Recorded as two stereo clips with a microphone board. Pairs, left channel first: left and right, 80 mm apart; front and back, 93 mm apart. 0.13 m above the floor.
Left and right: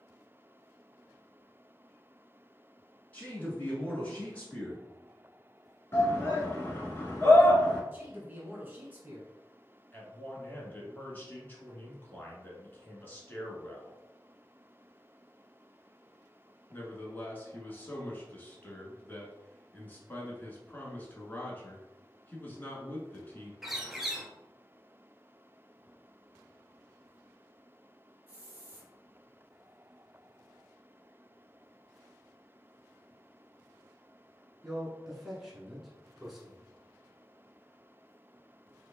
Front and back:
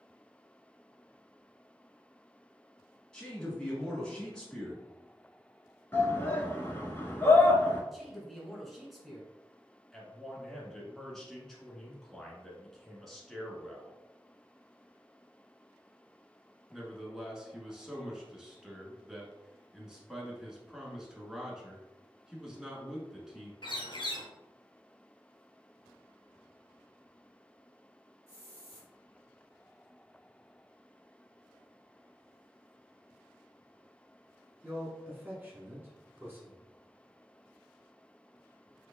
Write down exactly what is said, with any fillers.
Chained of the immortal Shakespeare. Oh! Chained of the immortal Shakespeare. At one end, it merged into an incline that became a stairwell. Nevertheless, he was so much disturbed that, in spite of his promise to Roger, he was not with the tea. Your affectionate Pussy.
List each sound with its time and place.
3.1 s a man speaking: 65° left, 1.5 m
5.9 s a shout: 55° left, 1.4 m
7.9 s a man speaking: 90° right, 1.1 m
9.9 s a man speaking: 85° left, 1.2 m
16.7 s a man speaking: 105° left, 1.1 m
23.6 s a bird: 5° right, 0.7 m
28.3 s a hiss: 145° right, 1.6 m
34.6 s a man speaking: 170° right, 1.3 m